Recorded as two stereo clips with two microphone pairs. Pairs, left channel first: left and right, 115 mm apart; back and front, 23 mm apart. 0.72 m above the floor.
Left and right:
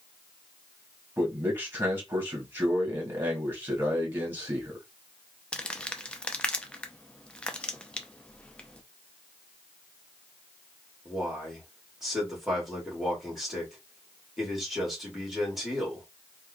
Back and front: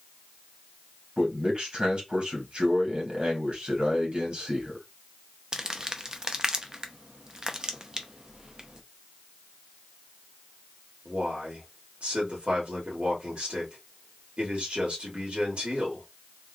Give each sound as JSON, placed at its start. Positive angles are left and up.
{"t": 1.2, "sound": "a man speaking", "azimuth_deg": -20, "distance_m": 1.7}
{"t": 5.5, "sound": "crumpling", "azimuth_deg": 20, "distance_m": 0.5}
{"t": 11.1, "sound": "a man speaking", "azimuth_deg": 0, "distance_m": 2.0}